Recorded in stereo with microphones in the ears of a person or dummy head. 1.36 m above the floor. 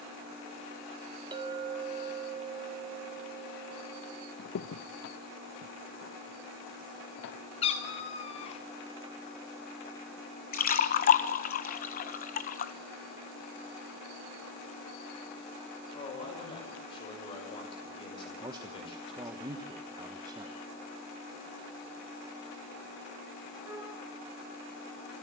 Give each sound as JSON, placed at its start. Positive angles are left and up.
{"t": 1.3, "sound": "a clink", "side_deg": -25, "distance_m": 1.3}
{"t": 4.4, "sound": "a crack", "side_deg": 65, "distance_m": 0.7}
{"t": 7.6, "sound": "a cat meowing", "side_deg": 35, "distance_m": 1.0}
{"t": 10.5, "sound": "a splash", "side_deg": 50, "distance_m": 1.3}
{"t": 15.9, "sound": "a man speaking", "side_deg": 25, "distance_m": 6.5}
{"t": 18.4, "sound": "a man speaking", "side_deg": -25, "distance_m": 1.1}
{"t": 23.6, "sound": "a flute", "side_deg": -10, "distance_m": 9.0}